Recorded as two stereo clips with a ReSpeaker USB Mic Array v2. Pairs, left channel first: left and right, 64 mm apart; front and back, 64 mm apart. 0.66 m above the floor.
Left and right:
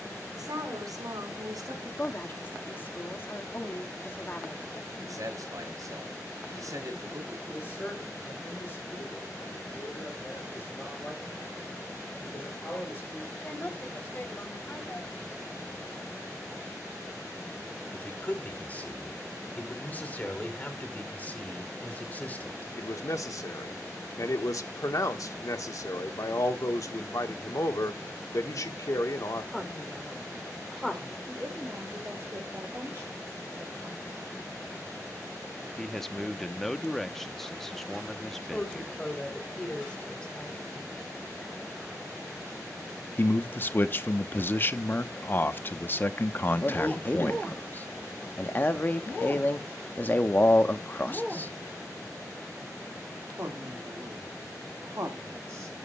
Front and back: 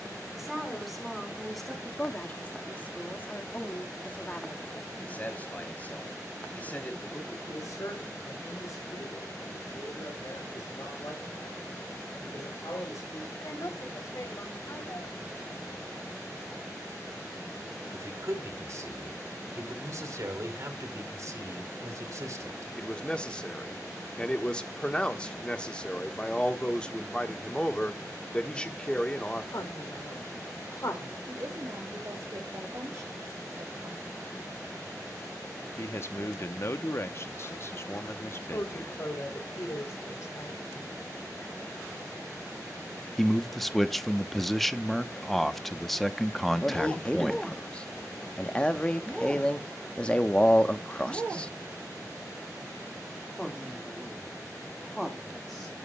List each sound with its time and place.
0.3 s a woman speaking: 95° right, 5.5 m; by 1.8 s 90° right, 5 m
1.9 s a woman speaking: 50° left, 1.3 m
4.9 s a man speaking: 65° right, 4 m
7.5 s a man speaking: 30° left, 8.5 m
13.4 s a woman speaking: 30° left, 3 m
17.9 s a man speaking: 150° left, 2.5 m
22.8 s a man speaking: 70° left, 1.1 m
29.5 s a woman speaking: 5° left, 2.5 m
31.3 s a woman speaking: 145° right, 3.5 m
35.8 s a man speaking: 10° left, 0.7 m
38.3 s a woman speaking: 20° left, 2.5 m
43.2 s a man speaking: 85° left, 0.6 m
46.6 s a man speaking: 60° left, 0.8 m
53.4 s a woman speaking: 90° right, 1.5 m